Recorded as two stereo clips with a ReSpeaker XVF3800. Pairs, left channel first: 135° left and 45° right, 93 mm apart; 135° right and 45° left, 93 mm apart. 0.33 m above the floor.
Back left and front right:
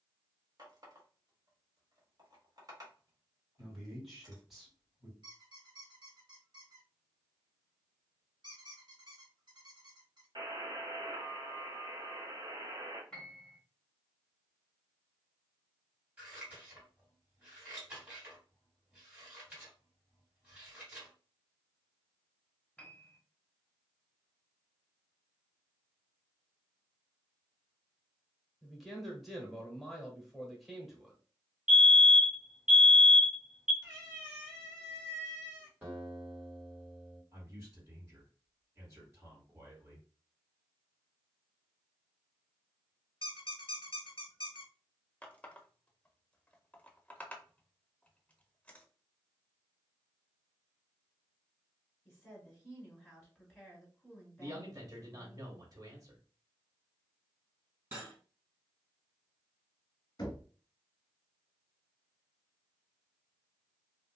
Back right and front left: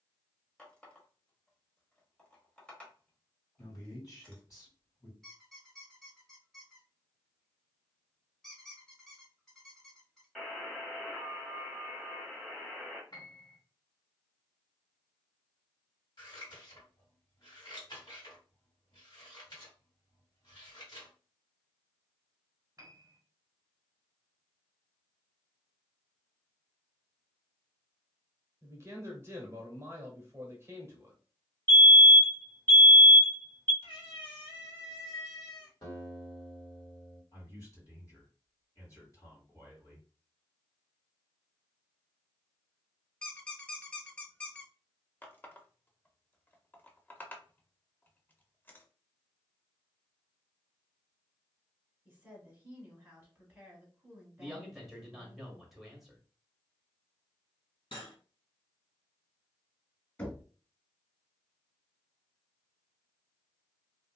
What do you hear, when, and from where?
0.6 s a running tap: 60° right, 1.0 m
3.6 s a man speaking: 130° right, 1.9 m
5.2 s a squeak: 50° right, 1.3 m
10.3 s a buzzer: 45° right, 1.2 m
13.1 s a piano: 145° right, 1.1 m
16.2 s scissors: 115° right, 2 m
22.8 s a piano: 65° left, 0.9 m
28.6 s a man speaking: 45° left, 1.1 m
31.7 s a fire alarm: 100° right, 2.0 m
33.8 s a cat meowing: 110° right, 1.8 m
35.8 s a guitar: 110° right, 1.9 m
37.3 s a man speaking: 95° right, 2 m
43.2 s a squeak: 150° left, 0.6 m
45.2 s a running tap: 170° right, 0.5 m
52.0 s a woman speaking: 90° left, 1.3 m
54.4 s a man speaking: 40° right, 1.1 m
57.9 s cutlery clinking: 110° right, 1.9 m
60.2 s knocking: 155° left, 1.0 m